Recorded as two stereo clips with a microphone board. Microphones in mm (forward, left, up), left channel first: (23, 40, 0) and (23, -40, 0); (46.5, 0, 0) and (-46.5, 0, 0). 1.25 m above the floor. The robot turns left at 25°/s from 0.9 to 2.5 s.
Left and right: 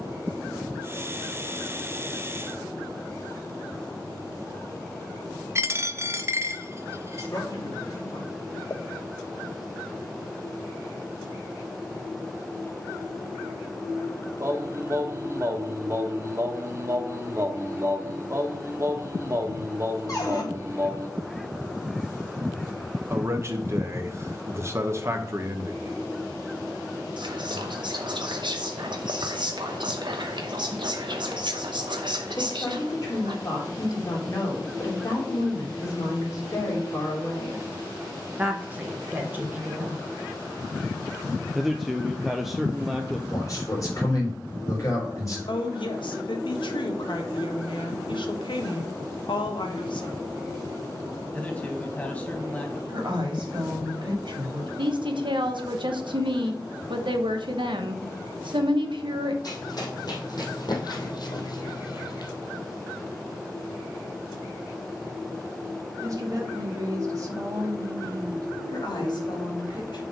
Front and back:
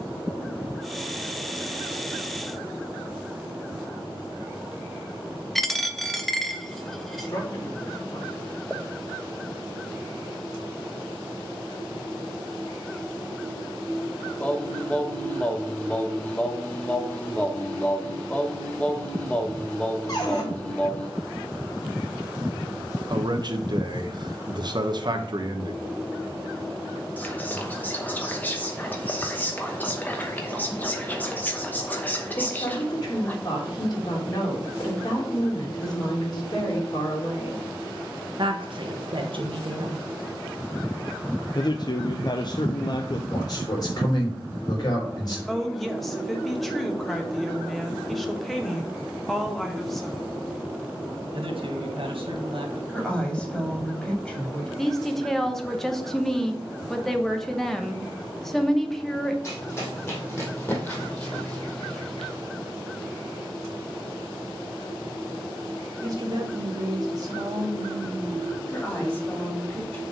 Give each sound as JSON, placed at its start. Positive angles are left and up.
{"t": 5.5, "sound": "a dropped coin", "azimuth_deg": -85, "distance_m": 0.7}
{"t": 7.1, "sound": "a man speaking", "azimuth_deg": 45, "distance_m": 3.0}
{"t": 8.7, "sound": "a pop", "azimuth_deg": 90, "distance_m": 0.6}
{"t": 14.4, "sound": "singing", "azimuth_deg": -70, "distance_m": 0.9}
{"t": 20.1, "sound": "a cupboard door", "azimuth_deg": 45, "distance_m": 3.5}
{"t": 23.1, "sound": "a man speaking", "azimuth_deg": -145, "distance_m": 1.1}
{"t": 27.2, "sound": "whispering", "azimuth_deg": -70, "distance_m": 0.8}
{"t": 32.4, "sound": "a woman speaking", "azimuth_deg": 40, "distance_m": 3.0}
{"t": 38.4, "sound": "a woman speaking", "azimuth_deg": -155, "distance_m": 1.2}
{"t": 41.5, "sound": "a man speaking", "azimuth_deg": -5, "distance_m": 0.6}
{"t": 43.3, "sound": "a man speaking", "azimuth_deg": 40, "distance_m": 3.5}
{"t": 45.5, "sound": "a woman speaking", "azimuth_deg": 85, "distance_m": 1.5}
{"t": 51.3, "sound": "a man speaking", "azimuth_deg": 160, "distance_m": 1.7}
{"t": 52.9, "sound": "a woman speaking", "azimuth_deg": -85, "distance_m": 2.5}
{"t": 54.8, "sound": "a woman speaking", "azimuth_deg": -85, "distance_m": 1.1}
{"t": 59.4, "sound": "running footsteps", "azimuth_deg": 55, "distance_m": 3.5}
{"t": 66.0, "sound": "a woman speaking", "azimuth_deg": -135, "distance_m": 2.0}
{"t": 68.7, "sound": "a woman speaking", "azimuth_deg": 60, "distance_m": 3.5}